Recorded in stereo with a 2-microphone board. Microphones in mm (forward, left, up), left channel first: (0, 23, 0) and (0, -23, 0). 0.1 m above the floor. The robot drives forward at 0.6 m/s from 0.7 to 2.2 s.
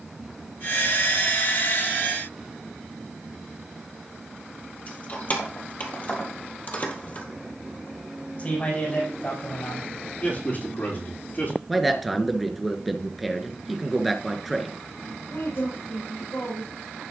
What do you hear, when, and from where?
4.9 s keys jangling: 35° left (ahead or behind), 2 m
8.4 s a man speaking: 35° left (ahead or behind), 5.5 m
10.2 s a man speaking: 45° left (ahead or behind), 4 m
11.7 s a man speaking: centre (ahead or behind), 1.3 m
15.3 s a woman speaking: 55° left (ahead or behind), 7.5 m